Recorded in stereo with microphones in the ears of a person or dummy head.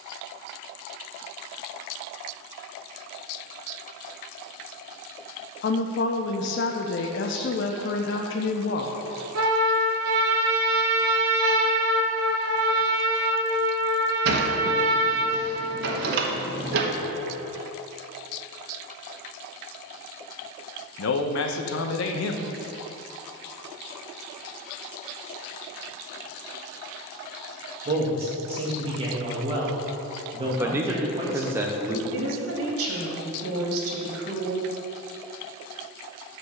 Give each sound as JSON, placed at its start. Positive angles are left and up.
{"t": 5.6, "sound": "a woman speaking", "side_deg": 55, "distance_m": 0.6}
{"t": 9.3, "sound": "a trumpet", "side_deg": -75, "distance_m": 1.7}
{"t": 14.2, "sound": "a sliding door", "side_deg": -60, "distance_m": 1.1}
{"t": 21.0, "sound": "a man speaking", "side_deg": 70, "distance_m": 0.8}
{"t": 27.9, "sound": "a man speaking", "side_deg": -30, "distance_m": 1.7}
{"t": 30.6, "sound": "a man speaking", "side_deg": -10, "distance_m": 0.8}
{"t": 32.1, "sound": "a woman speaking", "side_deg": -90, "distance_m": 2.0}